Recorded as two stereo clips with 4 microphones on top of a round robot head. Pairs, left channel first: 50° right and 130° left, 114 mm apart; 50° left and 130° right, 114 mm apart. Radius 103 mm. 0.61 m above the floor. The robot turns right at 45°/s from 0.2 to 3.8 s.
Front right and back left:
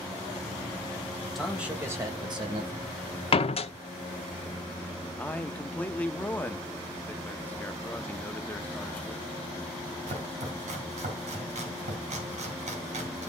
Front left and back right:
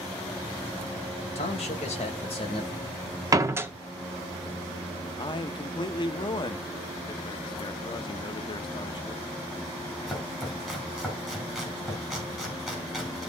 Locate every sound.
1.4 s a man speaking: 35° left, 2.5 m; by 2.9 s 105° left, 2.5 m
3.3 s a door slam: 75° right, 1.0 m; by 3.7 s 60° right, 1.0 m
5.2 s a man speaking: 20° left, 1.1 m
10.1 s chopping: 145° left, 4 m